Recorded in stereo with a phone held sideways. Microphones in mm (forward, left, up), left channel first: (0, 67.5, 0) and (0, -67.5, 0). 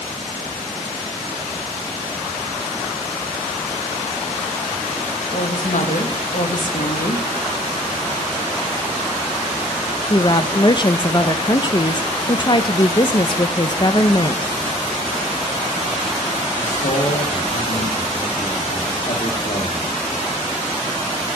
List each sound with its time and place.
5.3 s a woman speaking: 75° left (ahead or behind), 1.8 m
10.1 s a woman speaking: 35° left (ahead or behind), 0.7 m
16.6 s a man speaking: 80° left, 2.5 m